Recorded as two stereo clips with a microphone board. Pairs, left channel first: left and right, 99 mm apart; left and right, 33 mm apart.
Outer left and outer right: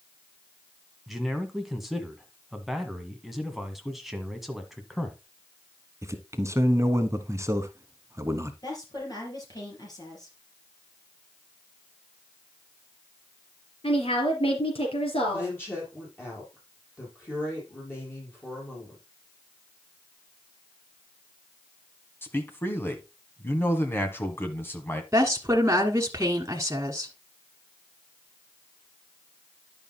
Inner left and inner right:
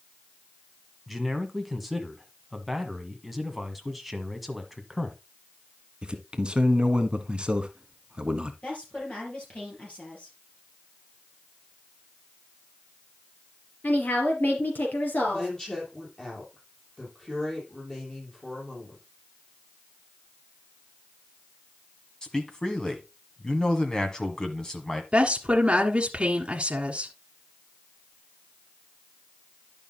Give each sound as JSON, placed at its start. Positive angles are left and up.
{"t": 1.1, "sound": "a man speaking", "side_deg": 0, "distance_m": 1.5}
{"t": 6.0, "sound": "a man speaking", "side_deg": -30, "distance_m": 1.2}
{"t": 8.6, "sound": "a woman speaking", "side_deg": 40, "distance_m": 4.5}
{"t": 13.8, "sound": "a woman speaking", "side_deg": 70, "distance_m": 3.5}
{"t": 15.3, "sound": "a woman speaking", "side_deg": 25, "distance_m": 6.0}
{"t": 22.2, "sound": "a man speaking", "side_deg": 20, "distance_m": 1.5}
{"t": 25.1, "sound": "a woman speaking", "side_deg": -30, "distance_m": 1.5}